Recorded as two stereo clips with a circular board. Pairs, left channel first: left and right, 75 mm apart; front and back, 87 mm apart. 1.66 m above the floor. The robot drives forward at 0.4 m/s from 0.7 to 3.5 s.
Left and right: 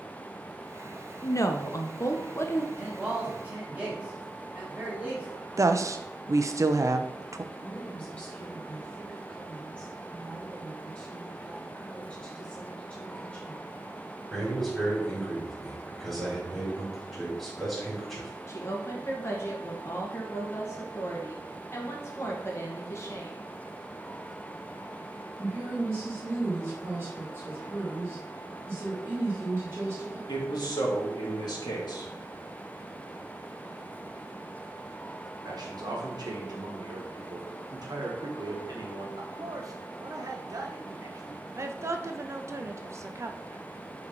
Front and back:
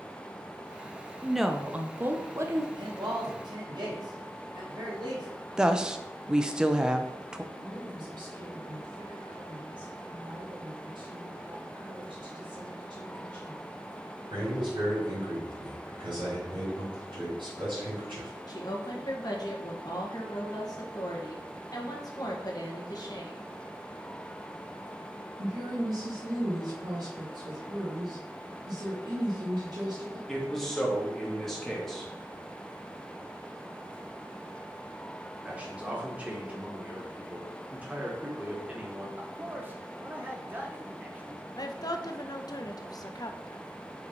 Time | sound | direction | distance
1.2 | a woman speaking | 85° left | 0.6 m
2.8 | a man speaking | 160° right | 2.5 m
5.6 | a woman speaking | 100° right | 0.5 m
7.5 | a woman speaking | 165° left | 3 m
14.3 | a man speaking | 175° left | 3.5 m
18.5 | a woman speaking | 40° left | 1.7 m
25.4 | a woman speaking | 145° right | 3 m
30.3 | a man speaking | 85° left | 2 m
35.4 | a man speaking | 110° right | 1.5 m
39.2 | a man speaking | 115° right | 0.7 m
41.5 | a woman speaking | 40° right | 0.6 m